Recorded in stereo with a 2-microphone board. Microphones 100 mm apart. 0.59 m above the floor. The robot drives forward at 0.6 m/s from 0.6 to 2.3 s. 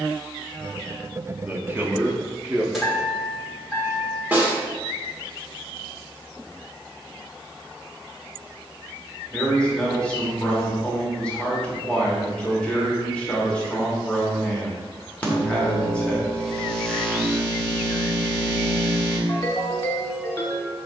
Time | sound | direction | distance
1.4 | a man speaking | 20° right (ahead or behind) | 0.6 m
2.7 | a chime | 5° right (ahead or behind) | 1.2 m
4.3 | a snare drum | 15° right (ahead or behind) | 1.3 m
9.3 | a man speaking | 10° left (ahead or behind) | 1.0 m
15.2 | a microwave | 15° left (ahead or behind) | 1.1 m
19.3 | a ringtone | 30° left (ahead or behind) | 0.9 m